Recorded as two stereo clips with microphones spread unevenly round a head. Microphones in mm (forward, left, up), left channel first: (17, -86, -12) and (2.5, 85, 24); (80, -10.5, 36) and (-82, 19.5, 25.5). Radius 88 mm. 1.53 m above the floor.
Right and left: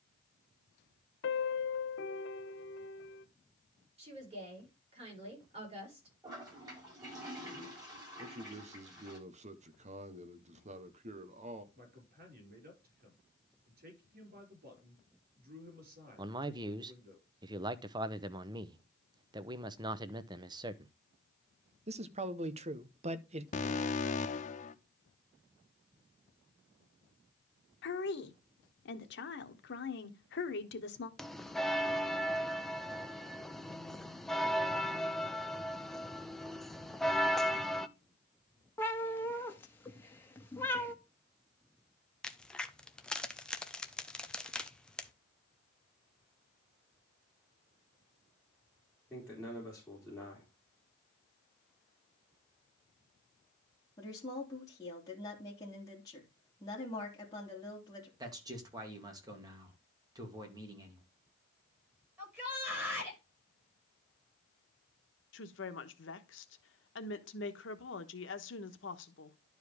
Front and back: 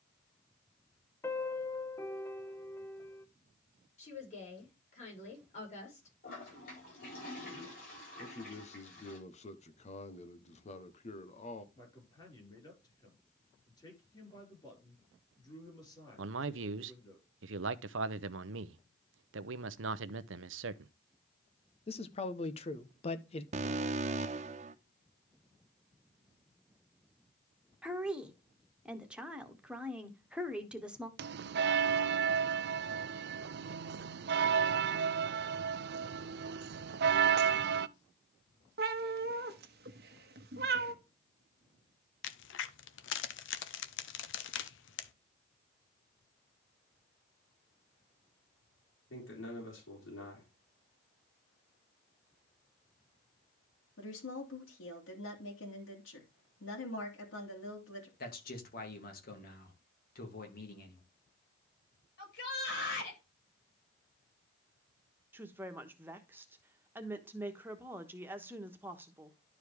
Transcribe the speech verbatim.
She was gay, kindly, august. Wretchedness is being of such a kind that it does not appear at all. My companion made up to him, and taking him by the button, drew him aside. On my views, if you like to father them on me, that we must not admit them is certain. This is probably true, but it... Hurry! And the child, crying, hurried to the small... I think that none of us will deny. But her small boot heel did not make an indenture, not a mark upon the little glitter. That's just why you must go now, to avoid meeting anyone. Oh, God! She was very much vexed, and meant to make her apology as soon as possible.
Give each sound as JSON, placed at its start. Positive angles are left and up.
{"t": 1.2, "sound": "a piano", "azimuth_deg": -80, "distance_m": 0.7}
{"t": 4.0, "sound": "a woman speaking", "azimuth_deg": 40, "distance_m": 6.0}
{"t": 6.2, "sound": "a toilet flushing", "azimuth_deg": 25, "distance_m": 8.5}
{"t": 8.2, "sound": "a man speaking", "azimuth_deg": 40, "distance_m": 1.0}
{"t": 11.8, "sound": "a man speaking", "azimuth_deg": 55, "distance_m": 5.0}
{"t": 16.2, "sound": "a man speaking", "azimuth_deg": 155, "distance_m": 0.7}
{"t": 21.9, "sound": "a man speaking", "azimuth_deg": 45, "distance_m": 0.9}
{"t": 23.5, "sound": "an alarm", "azimuth_deg": -140, "distance_m": 0.6}
{"t": 27.8, "sound": "a woman speaking", "azimuth_deg": -105, "distance_m": 1.3}
{"t": 31.2, "sound": "a bell", "azimuth_deg": -170, "distance_m": 0.5}
{"t": 38.8, "sound": "a cat meowing", "azimuth_deg": -170, "distance_m": 1.1}
{"t": 42.2, "sound": "a crack", "azimuth_deg": 0, "distance_m": 0.9}
{"t": 49.1, "sound": "a man speaking", "azimuth_deg": 0, "distance_m": 4.0}
{"t": 54.0, "sound": "a woman speaking", "azimuth_deg": -15, "distance_m": 3.0}
{"t": 58.2, "sound": "a man speaking", "azimuth_deg": 25, "distance_m": 2.5}
{"t": 62.2, "sound": "a shout", "azimuth_deg": 15, "distance_m": 6.5}
{"t": 65.3, "sound": "a woman speaking", "azimuth_deg": -110, "distance_m": 1.2}